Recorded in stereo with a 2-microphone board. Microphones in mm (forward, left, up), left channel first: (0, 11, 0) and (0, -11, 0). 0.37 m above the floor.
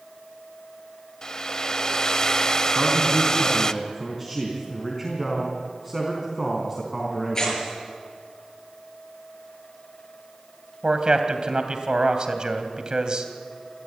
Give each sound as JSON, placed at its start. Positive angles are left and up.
{"t": 1.2, "sound": "a hair dryer", "side_deg": 35, "distance_m": 0.7}
{"t": 2.7, "sound": "a man speaking", "side_deg": 0, "distance_m": 4.0}
{"t": 7.3, "sound": "tearing paper", "side_deg": 30, "distance_m": 7.0}
{"t": 10.8, "sound": "a man speaking", "side_deg": -45, "distance_m": 2.5}